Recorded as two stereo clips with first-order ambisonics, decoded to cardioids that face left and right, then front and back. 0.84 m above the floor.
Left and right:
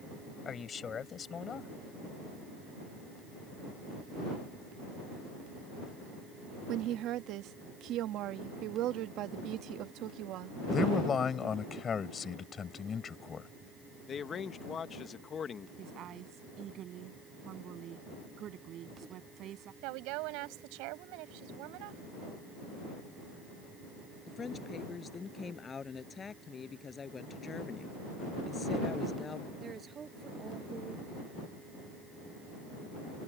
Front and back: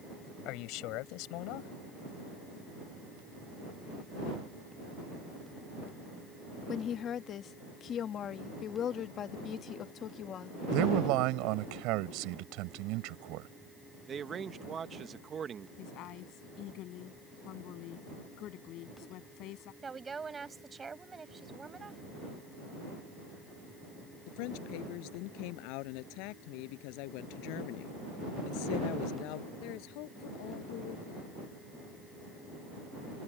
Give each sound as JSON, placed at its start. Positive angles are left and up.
{"t": 0.5, "sound": "a man speaking", "azimuth_deg": 25}
{"t": 6.7, "sound": "a woman speaking", "azimuth_deg": -55}
{"t": 10.7, "sound": "a man speaking", "azimuth_deg": 160}
{"t": 14.1, "sound": "a man speaking", "azimuth_deg": 135}
{"t": 15.8, "sound": "a woman speaking", "azimuth_deg": -40}
{"t": 19.8, "sound": "a woman speaking", "azimuth_deg": -105}
{"t": 24.3, "sound": "a woman speaking", "azimuth_deg": 15}
{"t": 29.6, "sound": "a woman speaking", "azimuth_deg": -20}